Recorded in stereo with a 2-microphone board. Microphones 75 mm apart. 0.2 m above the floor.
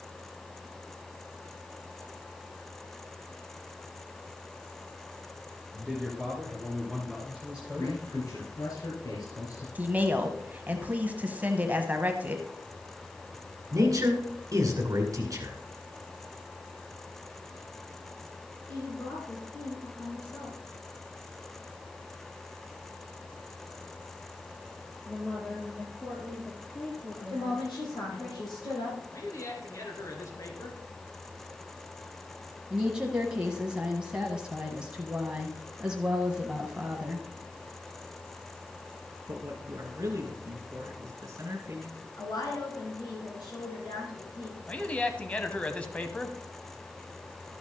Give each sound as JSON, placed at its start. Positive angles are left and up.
{"t": 5.7, "sound": "a man speaking", "side_deg": 20, "distance_m": 3.0}
{"t": 7.8, "sound": "a man speaking", "side_deg": 55, "distance_m": 3.0}
{"t": 9.8, "sound": "a woman speaking", "side_deg": -20, "distance_m": 1.2}
{"t": 13.7, "sound": "a man speaking", "side_deg": -40, "distance_m": 1.7}
{"t": 18.7, "sound": "a woman speaking", "side_deg": 50, "distance_m": 4.0}
{"t": 25.1, "sound": "a woman speaking", "side_deg": 20, "distance_m": 3.5}
{"t": 27.3, "sound": "a woman speaking", "side_deg": 80, "distance_m": 6.5}
{"t": 29.1, "sound": "a man speaking", "side_deg": 45, "distance_m": 2.5}
{"t": 32.7, "sound": "a woman speaking", "side_deg": -15, "distance_m": 1.1}
{"t": 39.3, "sound": "a man speaking", "side_deg": -45, "distance_m": 3.0}
{"t": 42.2, "sound": "a woman speaking", "side_deg": 60, "distance_m": 3.0}
{"t": 44.7, "sound": "a man speaking", "side_deg": 15, "distance_m": 1.0}